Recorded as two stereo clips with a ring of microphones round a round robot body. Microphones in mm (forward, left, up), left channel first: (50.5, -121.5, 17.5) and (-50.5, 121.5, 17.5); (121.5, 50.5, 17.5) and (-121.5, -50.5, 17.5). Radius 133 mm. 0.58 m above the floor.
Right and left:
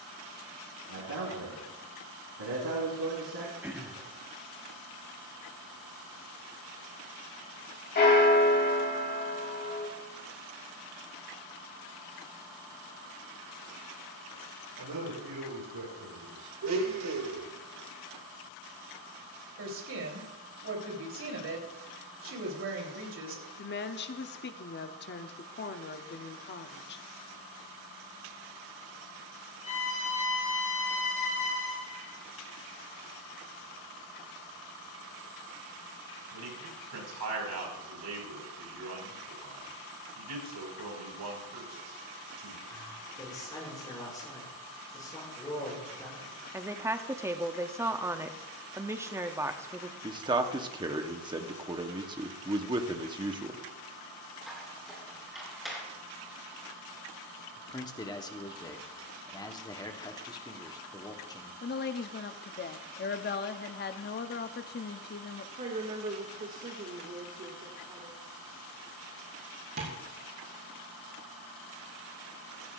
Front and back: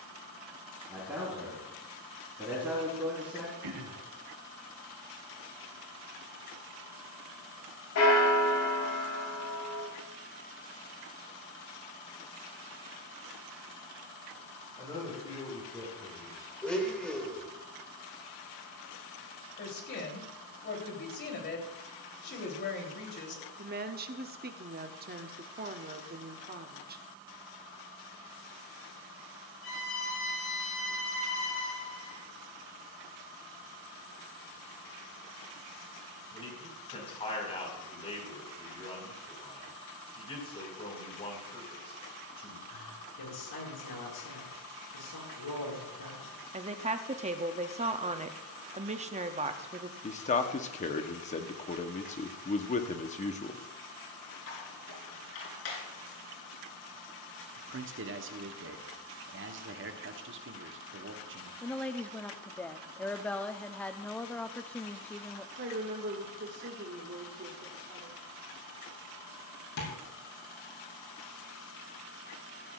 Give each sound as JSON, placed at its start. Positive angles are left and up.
{"t": 0.9, "sound": "a man speaking", "azimuth_deg": 120, "distance_m": 4.5}
{"t": 3.6, "sound": "throat clearing", "azimuth_deg": -165, "distance_m": 2.0}
{"t": 8.0, "sound": "a bell", "azimuth_deg": -15, "distance_m": 3.5}
{"t": 14.8, "sound": "a man speaking", "azimuth_deg": 100, "distance_m": 8.5}
{"t": 16.6, "sound": "a blender", "azimuth_deg": 110, "distance_m": 2.5}
{"t": 19.6, "sound": "a woman speaking", "azimuth_deg": 70, "distance_m": 3.5}
{"t": 23.6, "sound": "a woman speaking", "azimuth_deg": -110, "distance_m": 1.1}
{"t": 29.6, "sound": "a violin", "azimuth_deg": -5, "distance_m": 6.0}
{"t": 36.3, "sound": "a man speaking", "azimuth_deg": 90, "distance_m": 5.5}
{"t": 42.7, "sound": "a man speaking", "azimuth_deg": 10, "distance_m": 7.5}
{"t": 46.5, "sound": "a woman speaking", "azimuth_deg": 180, "distance_m": 0.8}
{"t": 50.0, "sound": "a man speaking", "azimuth_deg": 55, "distance_m": 1.2}
{"t": 54.5, "sound": "a squeak", "azimuth_deg": 25, "distance_m": 5.0}
{"t": 57.6, "sound": "a man speaking", "azimuth_deg": -140, "distance_m": 1.3}
{"t": 61.6, "sound": "a woman speaking", "azimuth_deg": -60, "distance_m": 0.7}
{"t": 65.6, "sound": "a woman speaking", "azimuth_deg": 165, "distance_m": 2.0}
{"t": 69.8, "sound": "tapping", "azimuth_deg": 60, "distance_m": 5.5}